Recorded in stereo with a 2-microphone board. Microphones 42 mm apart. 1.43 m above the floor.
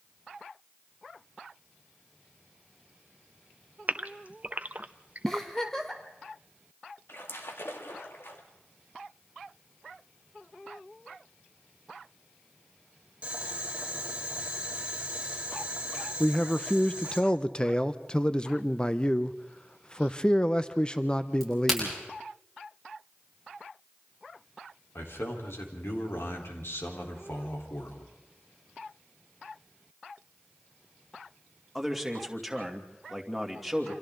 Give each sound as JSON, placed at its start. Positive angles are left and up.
{"t": 3.9, "sound": "a gasp", "side_deg": -40, "distance_m": 0.7}
{"t": 5.2, "sound": "a giggle", "side_deg": 10, "distance_m": 2.0}
{"t": 7.1, "sound": "a splash", "side_deg": 70, "distance_m": 2.0}
{"t": 13.2, "sound": "boiling", "side_deg": -25, "distance_m": 5.0}
{"t": 16.2, "sound": "a man speaking", "side_deg": 20, "distance_m": 0.6}
{"t": 21.4, "sound": "a crack", "side_deg": 5, "distance_m": 8.0}
{"t": 24.9, "sound": "a man speaking", "side_deg": 85, "distance_m": 4.0}
{"t": 31.8, "sound": "a man speaking", "side_deg": -5, "distance_m": 2.5}